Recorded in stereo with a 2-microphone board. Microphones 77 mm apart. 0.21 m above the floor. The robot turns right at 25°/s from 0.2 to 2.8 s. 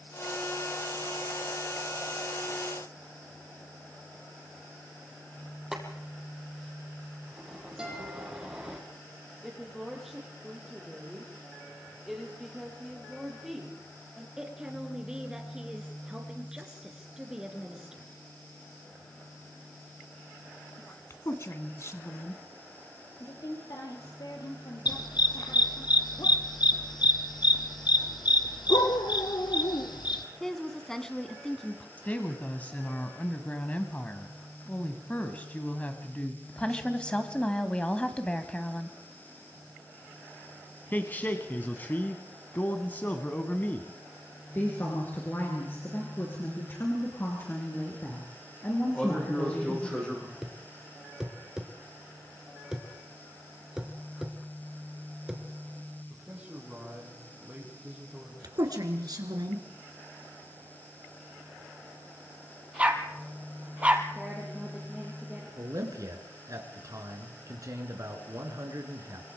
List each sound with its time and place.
5.7 s boiling: 10° right (ahead or behind), 5 m
7.8 s a guitar: 5° right (ahead or behind), 9.5 m
9.4 s a woman speaking: 5° right (ahead or behind), 6.5 m
14.4 s a woman speaking: 10° right (ahead or behind), 3.5 m
20.8 s a woman speaking: 40° left (ahead or behind), 1.9 m
23.2 s a woman speaking: 60° left (ahead or behind), 5.5 m
24.9 s a dog barking: 80° left, 1.9 m
30.4 s a woman speaking: 5° left (ahead or behind), 1.7 m
32.0 s a woman speaking: 20° left (ahead or behind), 1.5 m
36.5 s a woman speaking: 15° left (ahead or behind), 1.2 m
40.9 s a man speaking: 25° left (ahead or behind), 1.5 m
44.5 s a woman speaking: 30° left (ahead or behind), 4 m
49.0 s a man speaking: 15° left (ahead or behind), 9.5 m
50.4 s a thud: 10° right (ahead or behind), 1.7 m
56.1 s a man speaking: 20° right (ahead or behind), 7.5 m
58.4 s a woman speaking: 65° right (ahead or behind), 3 m
62.8 s a dog barking: 20° right (ahead or behind), 2.5 m
64.2 s a woman speaking: 5° left (ahead or behind), 7 m
65.6 s a man speaking: 50° right (ahead or behind), 3.5 m